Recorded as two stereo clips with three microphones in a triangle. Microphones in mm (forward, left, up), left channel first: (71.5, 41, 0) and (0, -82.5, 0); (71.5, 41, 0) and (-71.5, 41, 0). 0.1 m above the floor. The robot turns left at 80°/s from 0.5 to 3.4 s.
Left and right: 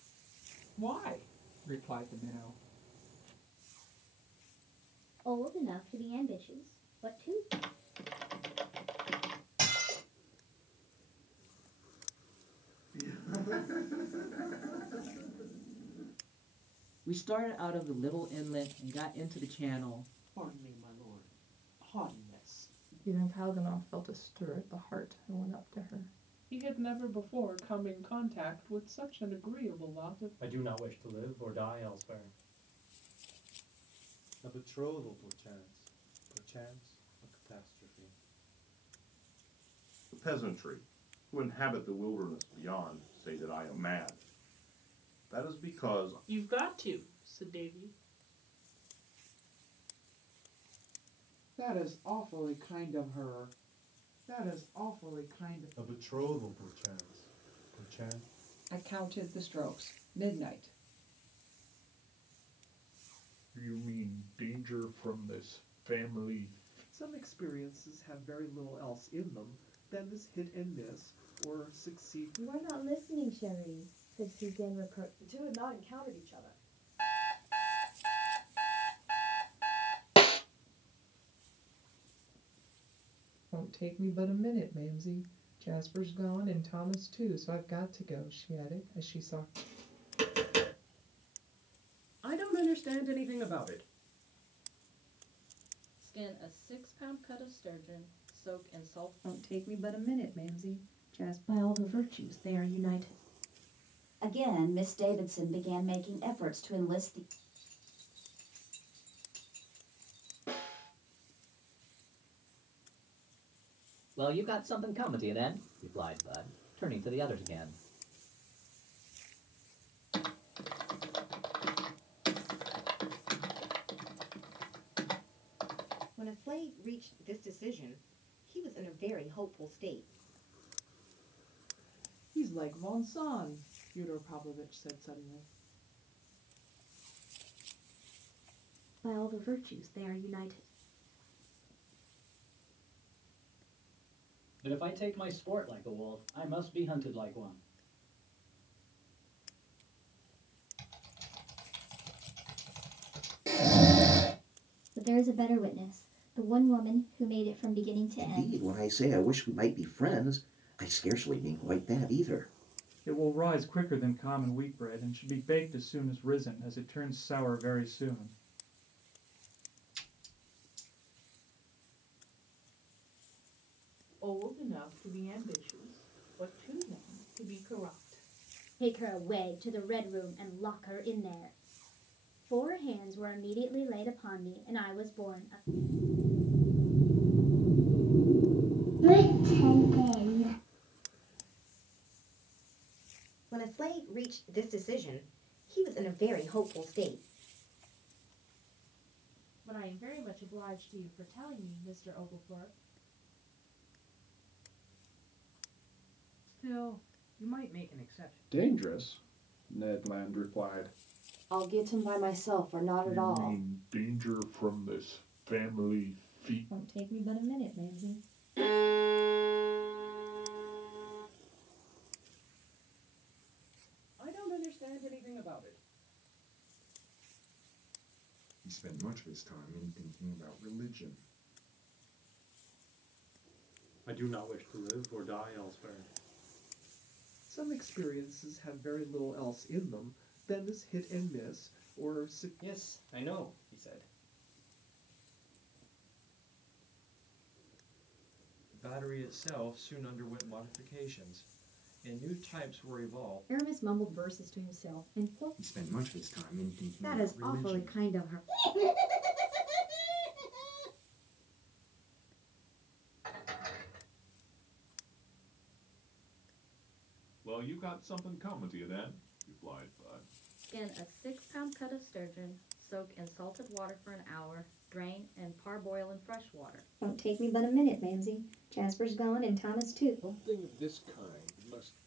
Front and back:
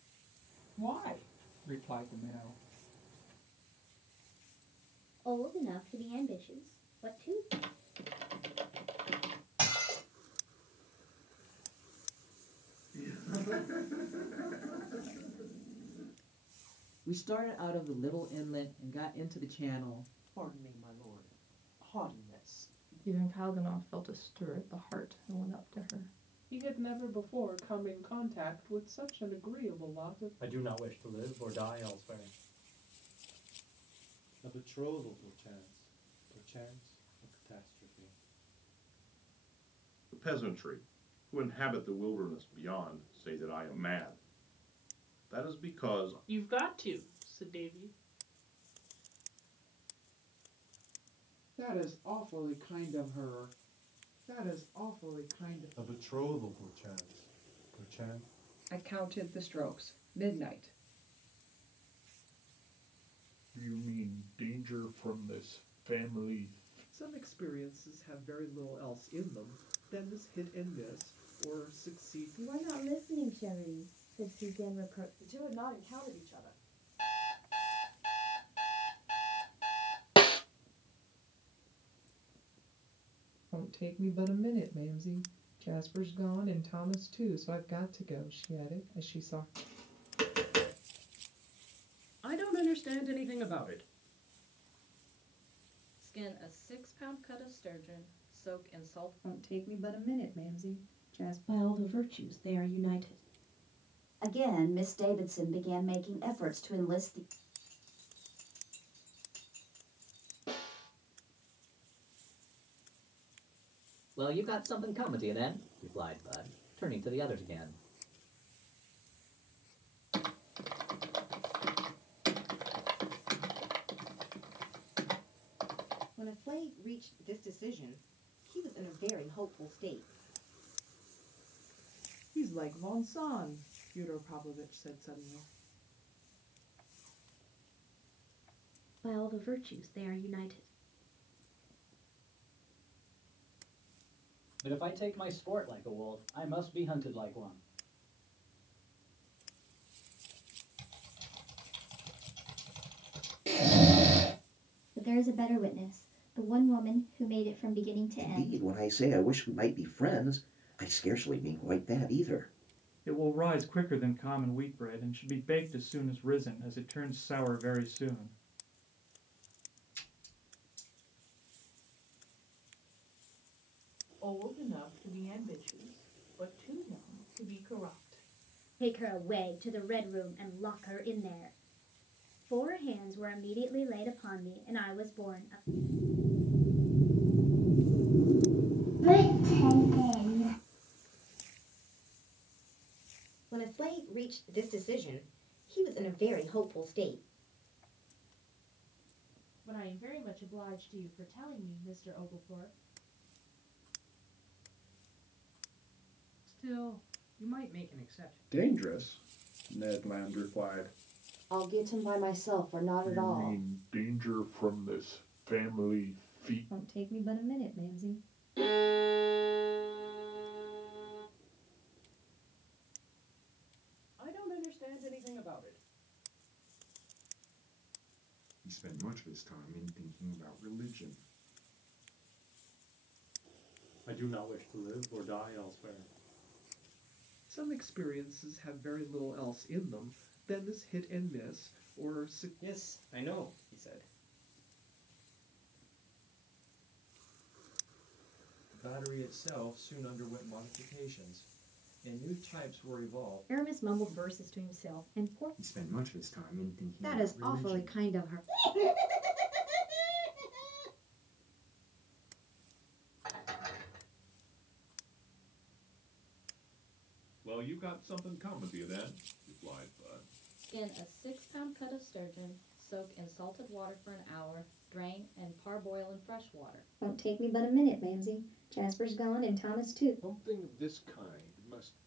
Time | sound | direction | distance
0.8 | a woman speaking | 75° left | 2.5 m
5.2 | a woman speaking | 80° right | 2.5 m
7.5 | typing on a keyboard | 145° left | 0.5 m
9.6 | dishes clattering | 100° right | 4.5 m
12.9 | laughter | 45° left | 1.2 m
17.1 | a woman speaking | 15° right | 1.2 m
20.4 | a woman speaking | 115° right | 2.5 m
23.1 | a woman speaking | 135° right | 1.1 m
26.5 | a woman speaking | 120° right | 2 m
30.4 | a man speaking | 100° right | 4 m
34.4 | a man speaking | 25° left | 1.3 m
40.1 | a man speaking | 75° left | 1.2 m
46.3 | a woman speaking | 75° right | 1.9 m
51.6 | a woman speaking | 155° right | 1.3 m
54.3 | a woman speaking | 155° right | 1.2 m
55.8 | a man speaking | 100° right | 3.5 m
58.7 | a woman speaking | 105° right | 2 m
63.5 | a man speaking | 155° right | 1.9 m
66.9 | a man speaking | 40° left | 1.5 m
72.4 | a woman speaking | 130° right | 1.3 m
75.2 | a woman speaking | 120° right | 2.5 m
77.0 | an alarm clock | 15° right | 0.8 m
80.2 | a snare drum | 35° left | 0.6 m
83.5 | a woman speaking | 160° right | 1.9 m
89.5 | tapping | 90° right | 3.5 m
92.2 | a woman speaking | 85° right | 1.3 m
96.0 | a woman speaking | 85° right | 1.7 m
99.2 | a woman speaking | 35° right | 1.4 m
101.5 | a woman speaking | 10° left | 1.8 m
104.2 | a woman speaking | 105° right | 3.5 m
107.3 | keys jangling | 105° right | 3.5 m
110.5 | a snare drum | straight ahead | 1.4 m
114.2 | a man speaking | 120° right | 4.5 m
120.1 | typing on a keyboard | 115° left | 0.6 m
126.2 | a woman speaking | 130° right | 2.5 m
132.3 | a woman speaking | 50° left | 1.2 m
139.0 | a woman speaking | 80° right | 1.1 m
144.6 | a man speaking | 115° right | 4 m
150.8 | typing on a keyboard | 125° left | 1.9 m
153.5 | snoring | straight behind | 1.0 m
155.0 | a woman speaking | 75° right | 2.5 m
158.2 | a man speaking | 65° right | 1.4 m
163.1 | a man speaking | 60° left | 1.1 m
169.9 | a splash | 40° right | 0.9 m
174.2 | a woman speaking | 100° right | 3.5 m
178.8 | a woman speaking | 55° left | 1.3 m
185.7 | breathing | 15° left | 0.9 m
189.0 | a child speaking | 85° right | 3 m
193.5 | a woman speaking | 15° left | 1.5 m
199.7 | a woman speaking | 70° right | 2 m
206.5 | a man speaking | 105° left | 1.4 m
208.5 | a man speaking | 55° left | 1.3 m
211.5 | a woman speaking | 135° right | 2.0 m
213.0 | a man speaking | 105° right | 2.5 m
216.7 | a woman speaking | 80° right | 3 m
218.6 | a violin | 125° right | 3.5 m
224.2 | a woman speaking | 110° right | 4 m
228.6 | a man speaking | 140° right | 1.3 m
234.1 | a man speaking | 10° right | 1.4 m
237.5 | a man speaking | 100° left | 1.2 m
242.6 | a man speaking | 45° left | 2 m
248.7 | a man speaking | 35° right | 1.9 m
253.5 | a woman speaking | 110° right | 1.8 m
255.6 | a man speaking | 160° left | 1.1 m
257.0 | a woman speaking | 90° left | 1.1 m
258.5 | laughter | 115° left | 2 m
263.2 | dishes clattering | 115° right | 3.5 m
267.4 | a man speaking | 110° left | 1.4 m
270.6 | a woman speaking | 10° right | 1.4 m
277.0 | a woman speaking | 45° left | 1.5 m
280.2 | a man speaking | 85° right | 3 m